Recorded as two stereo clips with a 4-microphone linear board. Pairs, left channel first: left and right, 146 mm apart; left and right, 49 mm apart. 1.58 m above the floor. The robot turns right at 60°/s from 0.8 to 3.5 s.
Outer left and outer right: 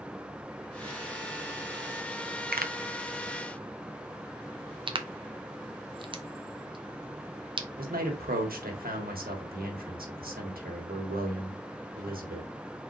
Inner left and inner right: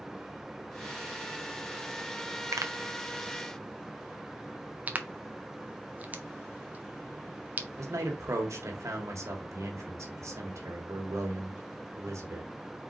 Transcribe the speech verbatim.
As night approached, I found myself at the entrance of the cemetery where William, Elizabeth,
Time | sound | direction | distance
2.5 | a pop | 85° right | 0.7 m
7.8 | a man speaking | 80° right | 1.7 m